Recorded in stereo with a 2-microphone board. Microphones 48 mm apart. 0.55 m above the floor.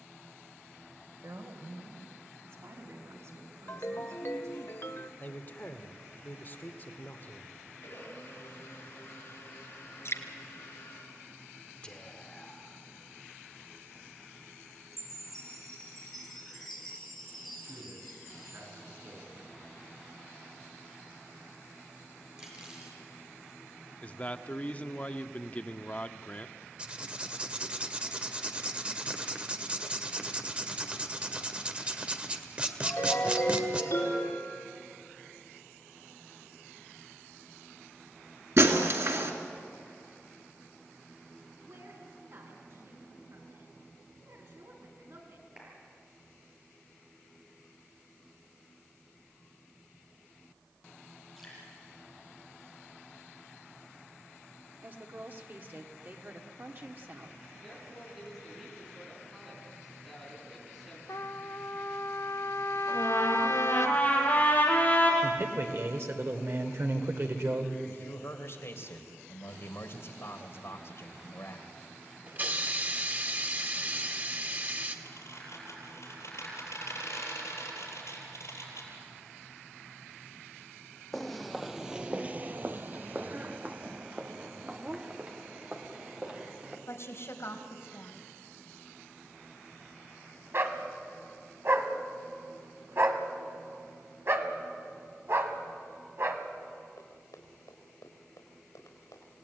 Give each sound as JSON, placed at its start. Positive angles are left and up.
{"t": 1.2, "sound": "a woman speaking", "side_deg": -70, "distance_m": 2.5}
{"t": 3.7, "sound": "a ringtone", "side_deg": 60, "distance_m": 1.1}
{"t": 5.2, "sound": "a man speaking", "side_deg": 40, "distance_m": 1.9}
{"t": 7.8, "sound": "a blender", "side_deg": 45, "distance_m": 8.0}
{"t": 10.1, "sound": "dripping", "side_deg": 60, "distance_m": 1.7}
{"t": 11.8, "sound": "whispering", "side_deg": 20, "distance_m": 1.7}
{"t": 14.9, "sound": "a chime", "side_deg": -5, "distance_m": 6.0}
{"t": 17.6, "sound": "a man speaking", "side_deg": -65, "distance_m": 7.0}
{"t": 22.4, "sound": "cutlery clinking", "side_deg": -15, "distance_m": 6.0}
{"t": 24.0, "sound": "a man speaking", "side_deg": 30, "distance_m": 0.8}
{"t": 26.8, "sound": "writing", "side_deg": -25, "distance_m": 1.7}
{"t": 32.8, "sound": "a ringtone", "side_deg": 70, "distance_m": 8.0}
{"t": 38.6, "sound": "breaking glass", "side_deg": -60, "distance_m": 2.5}
{"t": 41.5, "sound": "a woman speaking", "side_deg": -75, "distance_m": 5.5}
{"t": 45.6, "sound": "a clap", "side_deg": -20, "distance_m": 8.5}
{"t": 51.4, "sound": "dripping", "side_deg": -10, "distance_m": 8.0}
{"t": 54.8, "sound": "a woman speaking", "side_deg": -40, "distance_m": 1.6}
{"t": 57.6, "sound": "a man speaking", "side_deg": -5, "distance_m": 7.0}
{"t": 61.1, "sound": "a trumpet", "side_deg": 60, "distance_m": 0.5}
{"t": 62.9, "sound": "a trumpet", "side_deg": 25, "distance_m": 5.0}
{"t": 65.2, "sound": "a man speaking", "side_deg": -60, "distance_m": 2.5}
{"t": 67.8, "sound": "a man speaking", "side_deg": 55, "distance_m": 2.5}
{"t": 72.3, "sound": "a hiss", "side_deg": -40, "distance_m": 1.9}
{"t": 75.0, "sound": "a squeak", "side_deg": 65, "distance_m": 9.0}
{"t": 81.1, "sound": "footsteps", "side_deg": 5, "distance_m": 1.2}
{"t": 86.9, "sound": "a woman speaking", "side_deg": 60, "distance_m": 3.0}
{"t": 90.5, "sound": "a dog barking", "side_deg": -55, "distance_m": 1.7}
{"t": 97.0, "sound": "running footsteps", "side_deg": 85, "distance_m": 4.0}